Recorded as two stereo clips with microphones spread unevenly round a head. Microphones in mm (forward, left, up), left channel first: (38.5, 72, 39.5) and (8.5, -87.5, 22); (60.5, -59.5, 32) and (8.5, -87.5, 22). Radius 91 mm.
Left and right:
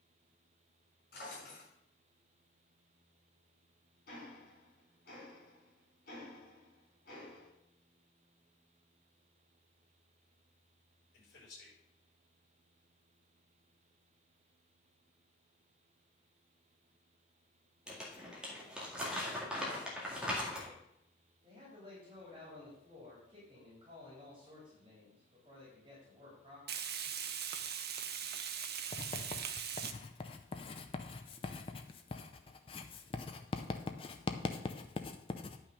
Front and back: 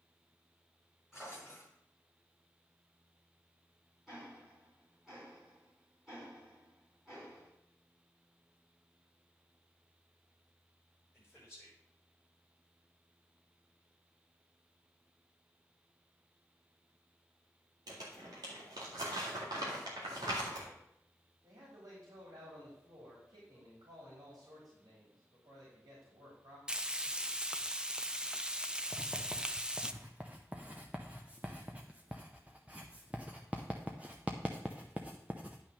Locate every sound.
1.1 s a drawer: 120° left, 5 m
4.1 s ticking: 120° left, 5.5 m
11.1 s a man speaking: 120° left, 5 m
17.9 s crumpling: 170° left, 1.9 m
21.4 s a man speaking: 170° right, 3.5 m
26.7 s frying: 70° right, 0.8 m
28.9 s writing: 125° left, 0.6 m